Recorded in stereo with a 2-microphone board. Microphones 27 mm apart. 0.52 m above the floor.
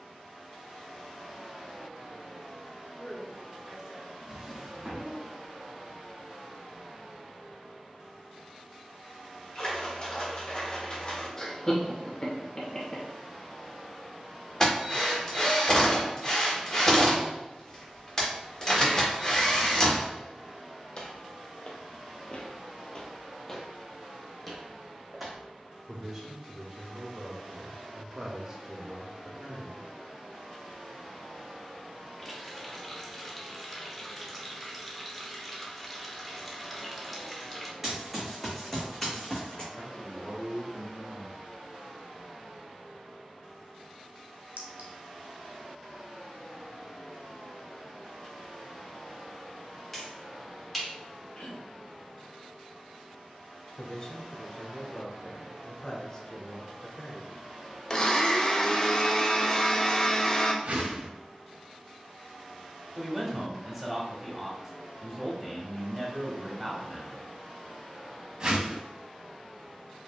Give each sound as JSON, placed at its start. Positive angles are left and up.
{"t": 3.0, "sound": "a woman speaking", "side_deg": 10, "distance_m": 0.8}
{"t": 4.3, "sound": "a drawer", "side_deg": -20, "distance_m": 1.4}
{"t": 9.6, "sound": "a splash", "side_deg": 35, "distance_m": 1.1}
{"t": 11.4, "sound": "laughter", "side_deg": 20, "distance_m": 1.6}
{"t": 14.6, "sound": "a drill", "side_deg": 25, "distance_m": 1.4}
{"t": 21.0, "sound": "footsteps", "side_deg": 45, "distance_m": 1.1}
{"t": 25.9, "sound": "a man speaking", "side_deg": -20, "distance_m": 0.8}
{"t": 32.2, "sound": "a running tap", "side_deg": 5, "distance_m": 0.8}
{"t": 37.8, "sound": "running footsteps", "side_deg": -10, "distance_m": 1.8}
{"t": 39.7, "sound": "a man speaking", "side_deg": 50, "distance_m": 1.9}
{"t": 44.6, "sound": "a clink", "side_deg": -65, "distance_m": 0.8}
{"t": 49.9, "sound": "a finger snap", "side_deg": 10, "distance_m": 1.5}
{"t": 51.4, "sound": "throat clearing", "side_deg": 65, "distance_m": 1.6}
{"t": 53.8, "sound": "a man speaking", "side_deg": 30, "distance_m": 1.0}
{"t": 57.9, "sound": "a blender", "side_deg": 25, "distance_m": 0.6}
{"t": 60.6, "sound": "a whoosh", "side_deg": -65, "distance_m": 1.1}
{"t": 63.0, "sound": "a man speaking", "side_deg": 5, "distance_m": 0.9}
{"t": 68.4, "sound": "a whoosh", "side_deg": -30, "distance_m": 0.9}